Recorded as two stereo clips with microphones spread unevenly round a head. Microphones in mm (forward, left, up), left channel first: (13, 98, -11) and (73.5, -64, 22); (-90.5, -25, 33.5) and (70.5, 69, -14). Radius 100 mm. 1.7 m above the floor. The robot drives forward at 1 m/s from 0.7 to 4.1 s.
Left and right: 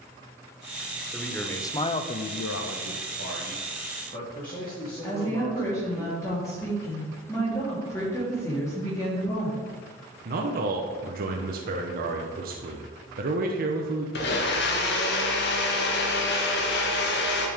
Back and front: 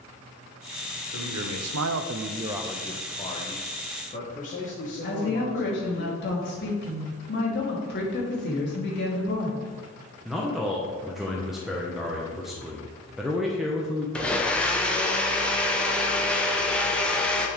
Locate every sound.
1.1 s a man speaking: 25° left, 1.3 m; by 6.0 s 165° left, 1.9 m
5.0 s a woman speaking: 170° right, 3 m
10.2 s a man speaking: 65° right, 0.9 m
14.2 s a blender: 140° left, 1.0 m